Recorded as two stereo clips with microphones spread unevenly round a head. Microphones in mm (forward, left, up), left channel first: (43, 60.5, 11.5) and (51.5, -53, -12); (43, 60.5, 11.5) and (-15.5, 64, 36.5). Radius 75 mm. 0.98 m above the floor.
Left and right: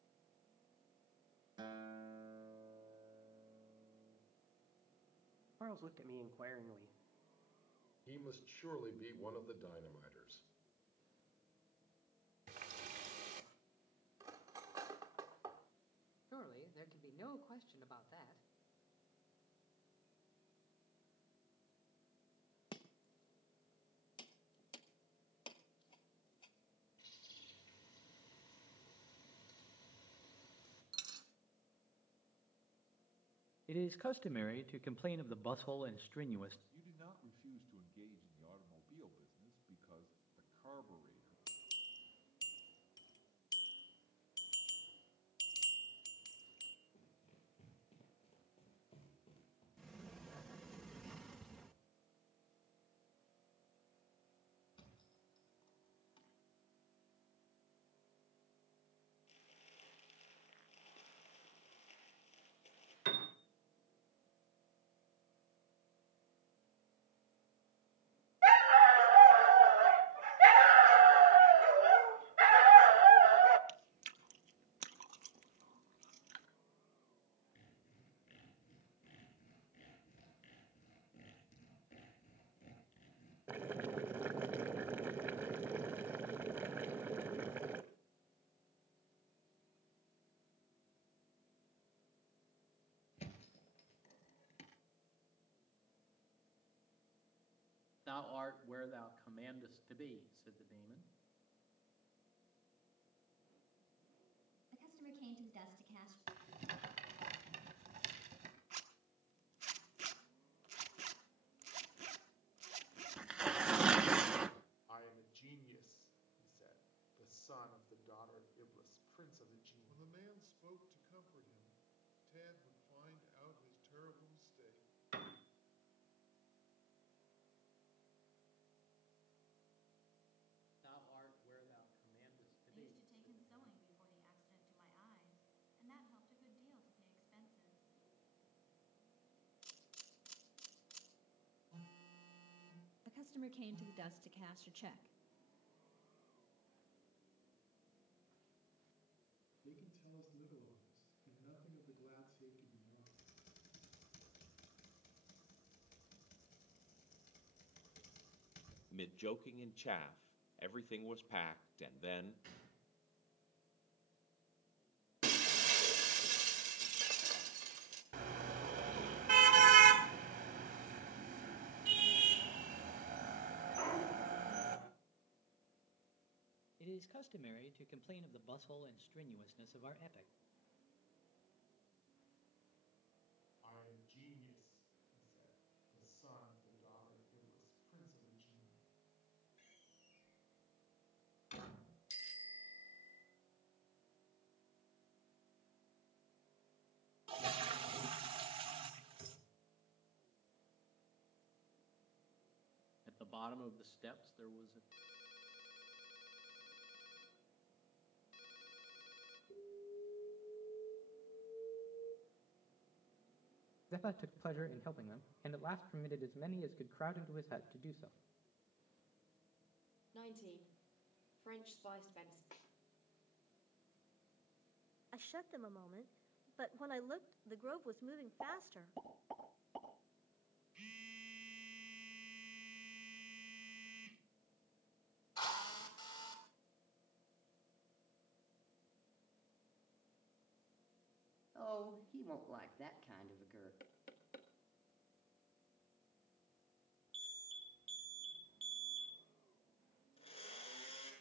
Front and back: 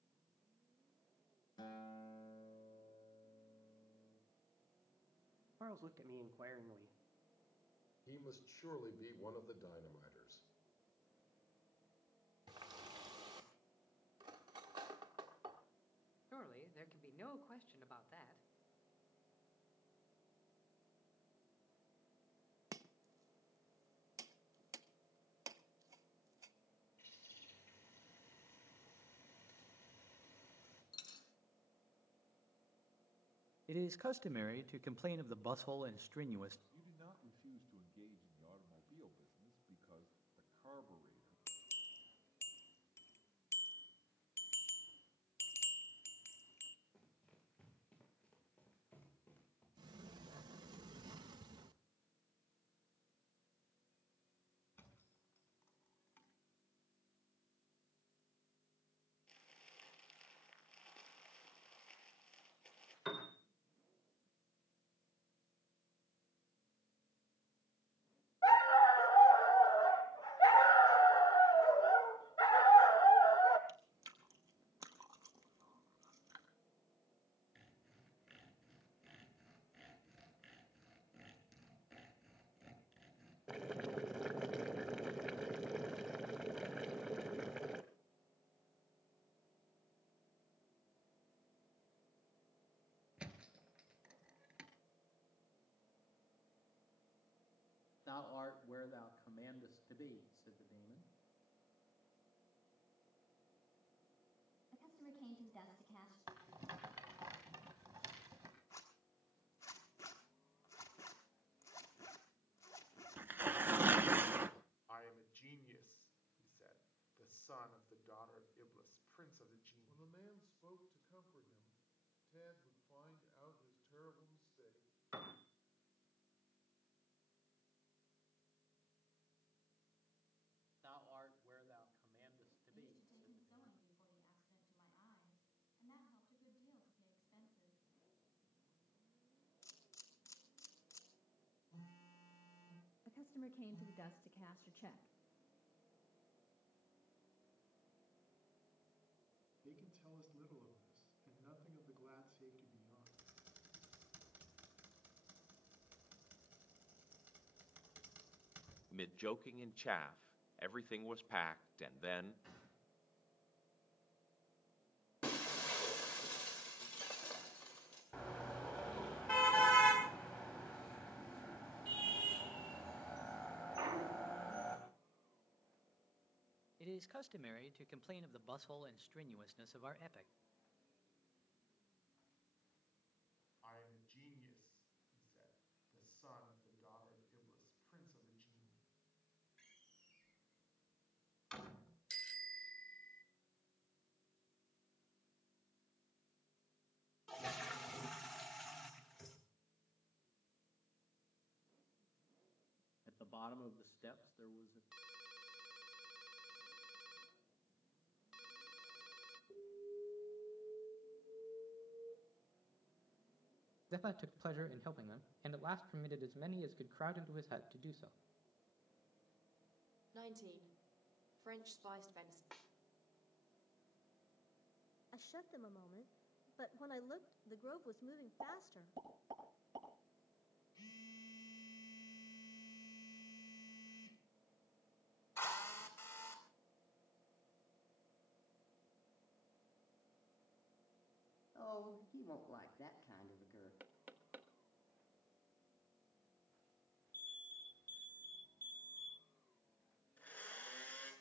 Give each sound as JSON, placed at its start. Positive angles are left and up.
{"t": 1.6, "sound": "a guitar", "azimuth_deg": -30, "distance_m": 3.0}
{"t": 5.6, "sound": "a man speaking", "azimuth_deg": -130, "distance_m": 1.1}
{"t": 8.1, "sound": "a man speaking", "azimuth_deg": 20, "distance_m": 3.5}
{"t": 12.5, "sound": "a running tap", "azimuth_deg": -130, "distance_m": 1.6}
{"t": 14.2, "sound": "cutlery clinking", "azimuth_deg": -155, "distance_m": 1.5}
{"t": 16.3, "sound": "a man speaking", "azimuth_deg": 40, "distance_m": 1.5}
{"t": 22.7, "sound": "chopping", "azimuth_deg": 150, "distance_m": 0.7}
{"t": 27.0, "sound": "a bird", "azimuth_deg": 40, "distance_m": 4.5}
{"t": 30.9, "sound": "a dropped coin", "azimuth_deg": -30, "distance_m": 1.9}
{"t": 33.7, "sound": "a man speaking", "azimuth_deg": 180, "distance_m": 0.8}
{"t": 36.7, "sound": "a man speaking", "azimuth_deg": -140, "distance_m": 1.4}
{"t": 41.5, "sound": "a bell", "azimuth_deg": 50, "distance_m": 0.7}
{"t": 46.9, "sound": "running footsteps", "azimuth_deg": 75, "distance_m": 9.0}
{"t": 49.8, "sound": "a sliding door", "azimuth_deg": -175, "distance_m": 0.7}
{"t": 54.8, "sound": "a thud", "azimuth_deg": 50, "distance_m": 5.5}
{"t": 59.3, "sound": "crumpling", "azimuth_deg": 75, "distance_m": 5.5}
{"t": 63.0, "sound": "a piano", "azimuth_deg": -95, "distance_m": 3.0}
{"t": 68.4, "sound": "a dog barking", "azimuth_deg": -75, "distance_m": 1.0}
{"t": 73.7, "sound": "chewing", "azimuth_deg": -120, "distance_m": 1.0}
{"t": 77.5, "sound": "sawing", "azimuth_deg": 90, "distance_m": 8.0}
{"t": 83.5, "sound": "boiling", "azimuth_deg": -165, "distance_m": 0.8}
{"t": 93.2, "sound": "a thud", "azimuth_deg": 115, "distance_m": 2.0}
{"t": 98.1, "sound": "a man speaking", "azimuth_deg": 5, "distance_m": 1.6}
{"t": 104.7, "sound": "a woman speaking", "azimuth_deg": -85, "distance_m": 7.0}
{"t": 106.3, "sound": "a rattle", "azimuth_deg": -130, "distance_m": 1.8}
{"t": 108.7, "sound": "a zipper", "azimuth_deg": -65, "distance_m": 1.3}
{"t": 113.2, "sound": "tearing paper", "azimuth_deg": -115, "distance_m": 0.8}
{"t": 114.9, "sound": "a man speaking", "azimuth_deg": 50, "distance_m": 3.5}
{"t": 119.9, "sound": "a man speaking", "azimuth_deg": -85, "distance_m": 3.5}
{"t": 125.1, "sound": "a piano", "azimuth_deg": -115, "distance_m": 2.5}
{"t": 130.8, "sound": "a man speaking", "azimuth_deg": 125, "distance_m": 3.0}
{"t": 132.7, "sound": "a woman speaking", "azimuth_deg": 5, "distance_m": 6.5}
{"t": 139.6, "sound": "a camera shutter", "azimuth_deg": 10, "distance_m": 3.0}
{"t": 141.7, "sound": "a phone buzzing", "azimuth_deg": -40, "distance_m": 8.0}
{"t": 143.1, "sound": "a woman speaking", "azimuth_deg": -60, "distance_m": 0.9}
{"t": 149.6, "sound": "a man speaking", "azimuth_deg": 110, "distance_m": 7.0}
{"t": 153.1, "sound": "typing on a keyboard", "azimuth_deg": 120, "distance_m": 4.0}
{"t": 158.9, "sound": "a man speaking", "azimuth_deg": 65, "distance_m": 0.7}
{"t": 162.4, "sound": "a gunshot", "azimuth_deg": -95, "distance_m": 5.5}
{"t": 165.2, "sound": "breaking glass", "azimuth_deg": -85, "distance_m": 2.5}
{"t": 168.1, "sound": "a car horn", "azimuth_deg": -90, "distance_m": 3.0}
{"t": 173.8, "sound": "a clunk", "azimuth_deg": 165, "distance_m": 1.1}
{"t": 176.8, "sound": "a man speaking", "azimuth_deg": 75, "distance_m": 0.8}
{"t": 183.6, "sound": "a man speaking", "azimuth_deg": 65, "distance_m": 9.0}
{"t": 189.6, "sound": "a door slam", "azimuth_deg": 75, "distance_m": 7.5}
{"t": 192.1, "sound": "a bicycle bell", "azimuth_deg": 75, "distance_m": 2.5}
{"t": 197.3, "sound": "a toilet flushing", "azimuth_deg": -75, "distance_m": 1.6}
{"t": 203.1, "sound": "a man speaking", "azimuth_deg": 0, "distance_m": 1.1}
{"t": 204.9, "sound": "a ringtone", "azimuth_deg": 105, "distance_m": 2.0}
{"t": 209.5, "sound": "an alarm", "azimuth_deg": 75, "distance_m": 5.5}
{"t": 213.9, "sound": "a man speaking", "azimuth_deg": 170, "distance_m": 0.8}
{"t": 220.1, "sound": "a woman speaking", "azimuth_deg": 150, "distance_m": 1.9}
{"t": 222.5, "sound": "a snare drum", "azimuth_deg": 85, "distance_m": 1.8}
{"t": 225.1, "sound": "a woman speaking", "azimuth_deg": -15, "distance_m": 0.7}
{"t": 228.4, "sound": "a pop", "azimuth_deg": -175, "distance_m": 7.0}
{"t": 230.8, "sound": "a phone buzzing", "azimuth_deg": 0, "distance_m": 1.4}
{"t": 235.4, "sound": "a drill", "azimuth_deg": 45, "distance_m": 4.5}
{"t": 241.6, "sound": "a woman speaking", "azimuth_deg": 10, "distance_m": 2.0}
{"t": 243.8, "sound": "knocking", "azimuth_deg": 110, "distance_m": 1.4}
{"t": 247.1, "sound": "an alarm", "azimuth_deg": -55, "distance_m": 6.0}
{"t": 250.2, "sound": "a blender", "azimuth_deg": 60, "distance_m": 7.0}